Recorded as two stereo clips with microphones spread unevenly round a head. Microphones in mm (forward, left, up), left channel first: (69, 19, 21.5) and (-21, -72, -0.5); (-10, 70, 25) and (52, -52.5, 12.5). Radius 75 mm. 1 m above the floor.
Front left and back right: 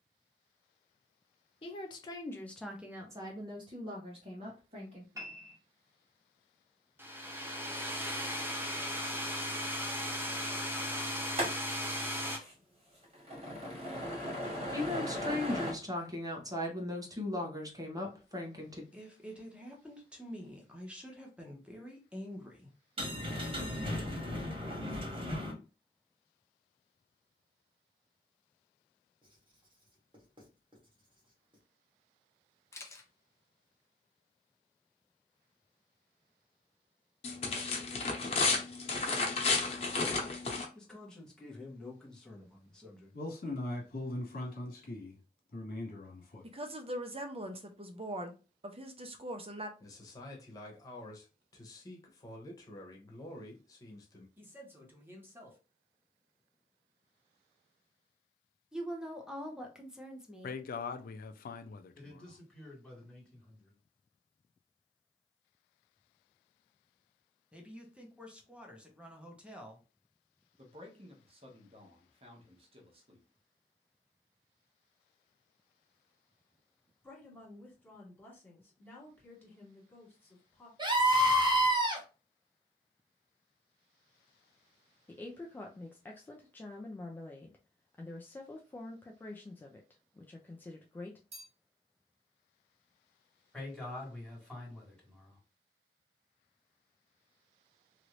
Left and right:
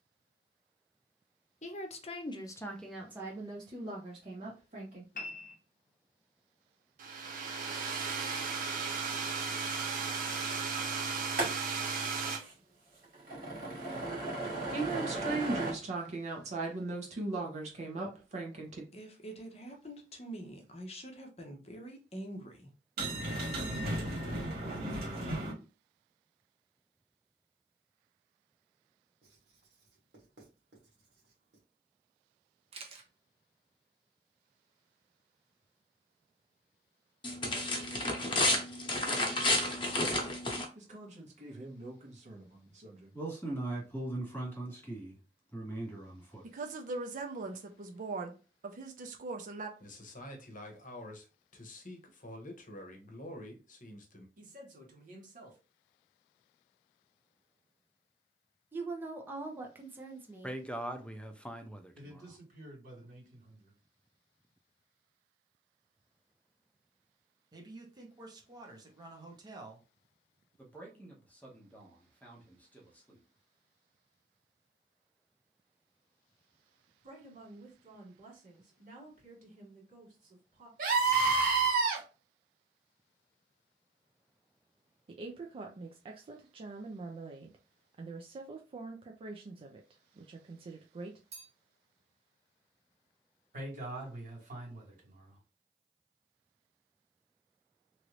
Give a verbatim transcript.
He heard strangers talking outside when those two loggers came up, Franken. He heard strangers talking outside when those two loggers came up, Franken. T- if it had happened to me, I should have been very angry. Gave him no concern upon the subject. Wilson and I pulled in front on ski, the remainder on foot. Because of the resemblance that was born of his discourse and that... In a society like ours, to seek for literary glory seems to... He said so to me himself. You will know all what concerns me. Pray God we have fine weather tomorrow. It had disappeared by the nineteen hundred. Maybe you think we're squatters that run a hotel. The breaking of the sudden dawn found him still asleep. Bright among withdrawn blessings, now appeared to him the ghosts of pop. The apricot makes excellent jam and marmalade, and there are several foreign preparations of it, which are considered great. Pray God we have fine weather tomorrow.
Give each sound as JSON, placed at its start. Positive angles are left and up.
{"t": 1.6, "sound": "a woman speaking", "azimuth_deg": 95, "distance_m": 0.8}
{"t": 5.2, "sound": "a piano", "azimuth_deg": 155, "distance_m": 0.8}
{"t": 7.0, "sound": "a hair dryer", "azimuth_deg": -65, "distance_m": 0.8}
{"t": 11.4, "sound": "boiling", "azimuth_deg": -100, "distance_m": 1.8}
{"t": 14.7, "sound": "a woman speaking", "azimuth_deg": -85, "distance_m": 1.1}
{"t": 18.9, "sound": "a woman speaking", "azimuth_deg": 155, "distance_m": 0.7}
{"t": 23.0, "sound": "a bell", "azimuth_deg": -90, "distance_m": 1.8}
{"t": 29.2, "sound": "writing", "azimuth_deg": -80, "distance_m": 1.4}
{"t": 32.7, "sound": "a camera shutter", "azimuth_deg": -25, "distance_m": 0.8}
{"t": 37.2, "sound": "tearing paper", "azimuth_deg": 70, "distance_m": 0.7}
{"t": 40.8, "sound": "a man speaking", "azimuth_deg": -45, "distance_m": 1.4}
{"t": 43.1, "sound": "a man speaking", "azimuth_deg": 40, "distance_m": 1.7}
{"t": 46.4, "sound": "a woman speaking", "azimuth_deg": -95, "distance_m": 0.6}
{"t": 49.8, "sound": "a man speaking", "azimuth_deg": 115, "distance_m": 0.9}
{"t": 54.4, "sound": "a man speaking", "azimuth_deg": -70, "distance_m": 1.6}
{"t": 58.7, "sound": "a woman speaking", "azimuth_deg": -90, "distance_m": 0.6}
{"t": 60.4, "sound": "a man speaking", "azimuth_deg": 30, "distance_m": 0.6}
{"t": 62.0, "sound": "a man speaking", "azimuth_deg": -40, "distance_m": 2.0}
{"t": 67.5, "sound": "a man speaking", "azimuth_deg": -75, "distance_m": 0.9}
{"t": 70.6, "sound": "a man speaking", "azimuth_deg": -160, "distance_m": 1.0}
{"t": 77.0, "sound": "a woman speaking", "azimuth_deg": -30, "distance_m": 2.0}
{"t": 80.8, "sound": "a scream", "azimuth_deg": -85, "distance_m": 1.3}
{"t": 85.1, "sound": "a woman speaking", "azimuth_deg": -35, "distance_m": 0.5}
{"t": 91.3, "sound": "a bell", "azimuth_deg": -105, "distance_m": 1.6}
{"t": 93.5, "sound": "a man speaking", "azimuth_deg": -40, "distance_m": 2.0}